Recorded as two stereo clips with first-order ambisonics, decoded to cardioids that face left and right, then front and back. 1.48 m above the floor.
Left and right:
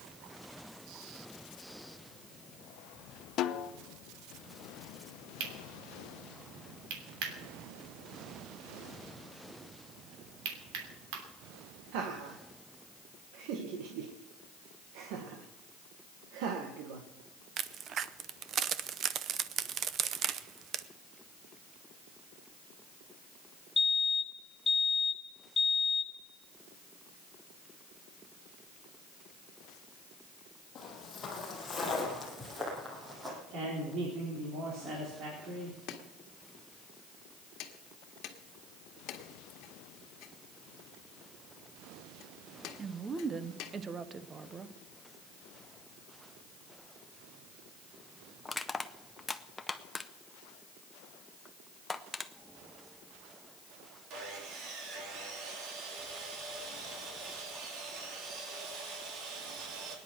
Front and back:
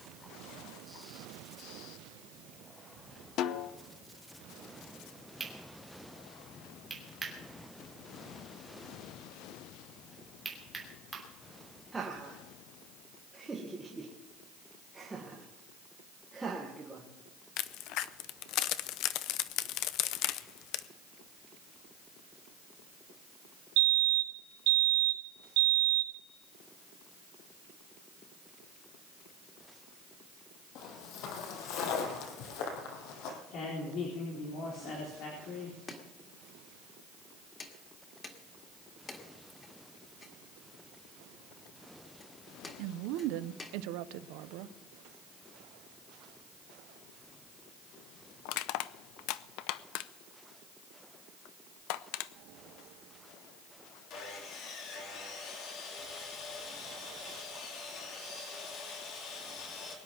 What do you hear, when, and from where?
3.4 s a snare drum: 40° left, 0.8 m
5.4 s cutlery clinking: 100° right, 3 m
11.9 s laughter: 100° right, 1.8 m
17.6 s a crack: 35° right, 0.6 m
23.8 s a fire alarm: 170° left, 3 m
30.8 s footsteps: 25° left, 3 m; by 33.4 s 15° right, 3.5 m
33.5 s a woman speaking: 45° right, 4 m
35.9 s chopping: 65° left, 1.8 m
42.8 s a woman speaking: 160° right, 0.9 m
48.5 s crushing: 10° left, 0.6 m
54.1 s sawing: 45° right, 3.5 m